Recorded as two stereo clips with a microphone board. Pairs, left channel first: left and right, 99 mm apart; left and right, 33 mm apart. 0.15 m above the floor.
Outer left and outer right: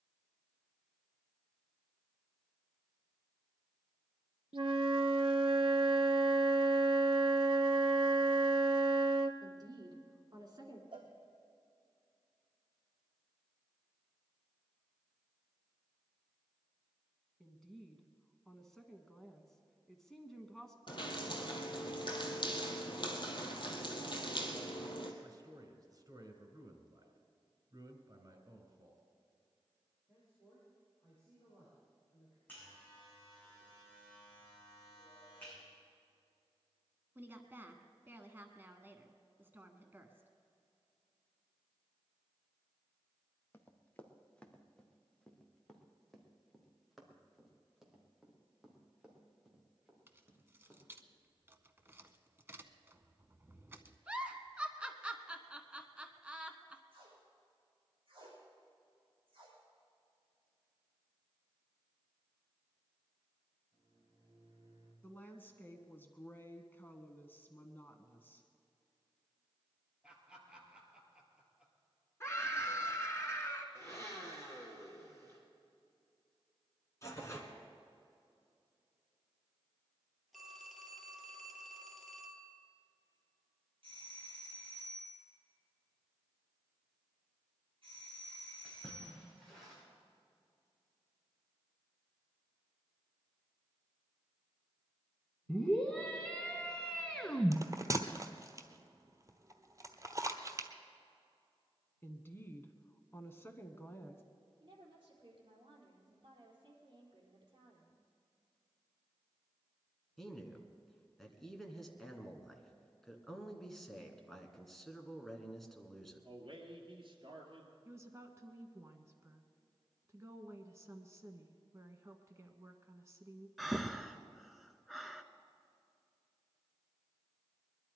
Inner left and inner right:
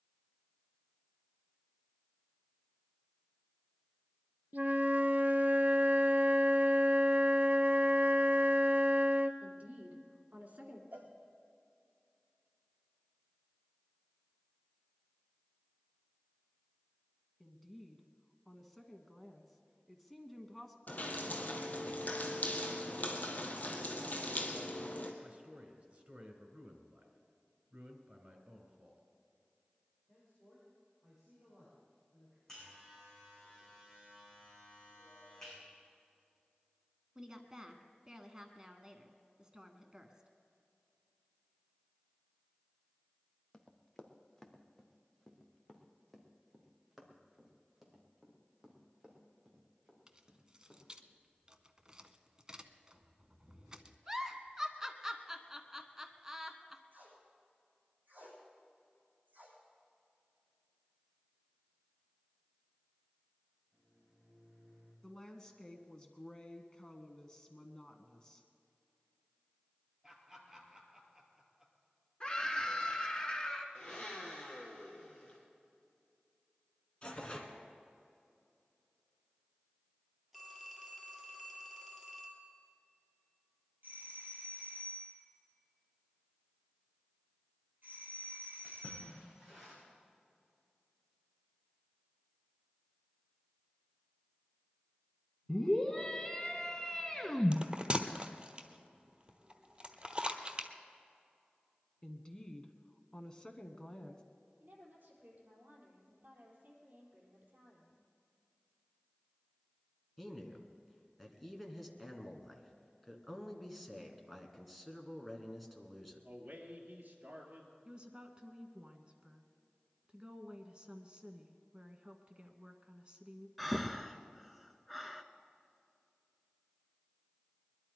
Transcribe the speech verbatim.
Indeed, on a second glance, it seemed impossible My story is the story of a ruined life, ruined by my own fault. When he got back, barely half an hour later, the storm had burst. The landscape was gray, colorless, monotonous. Indeed, on a second glance, He never much approved of my wanderings and thought I was safely anchored in the battalion. He knew that even his animal life could only be saved by a considerable readiness to lose it. Away he started. He was about to leave Winesburg, to go away to some city where he hoped to get work on a city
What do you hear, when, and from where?
4.5 s a flute: 65° right (ahead or behind), 0.6 m
9.4 s a woman speaking: 40° right (ahead or behind), 2.5 m
10.9 s a cowbell: 55° right (ahead or behind), 2 m
17.4 s a woman speaking: 5° left (ahead or behind), 1.2 m
20.9 s dripping: 50° left (ahead or behind), 1.8 m
25.2 s a man speaking: 40° right (ahead or behind), 2.0 m
30.1 s a man speaking: 10° left (ahead or behind), 7 m
32.5 s a buzzer: 15° left (ahead or behind), 7 m
37.1 s a woman speaking: 20° right (ahead or behind), 1.4 m
43.5 s running footsteps: 20° left (ahead or behind), 1.5 m; by 50.9 s 10° right (ahead or behind), 5 m
50.1 s keys jangling: 25° right (ahead or behind), 0.7 m
54.1 s a giggle: 10° right (ahead or behind), 0.9 m
56.9 s tape being pulled: 55° right (ahead or behind), 6 m
63.7 s a microwave: 15° right (ahead or behind), 5.5 m
65.0 s a woman speaking: 20° left (ahead or behind), 1.4 m
70.0 s laughter: 10° right (ahead or behind), 3 m
72.2 s a scream: 30° left (ahead or behind), 1.9 m
73.8 s a blender: 30° left (ahead or behind), 3.5 m
77.0 s tearing paper: 30° left (ahead or behind), 1.7 m
80.3 s a phone ringing: centre (ahead or behind), 1.8 m
83.8 s a doorbell: 60° right (ahead or behind), 6 m
88.7 s a splash: 5° right (ahead or behind), 6 m
95.5 s a scream: 10° left (ahead or behind), 1.1 m
97.5 s a bell: 30° right (ahead or behind), 1.1 m
102.0 s a woman speaking: 25° left (ahead or behind), 1.1 m
104.6 s a woman speaking: 50° right (ahead or behind), 4.5 m
110.2 s a man speaking: 5° left (ahead or behind), 1.6 m
116.2 s a man speaking: 55° right (ahead or behind), 2.5 m
117.8 s a woman speaking: 30° right (ahead or behind), 1.4 m
123.6 s breathing: centre (ahead or behind), 0.8 m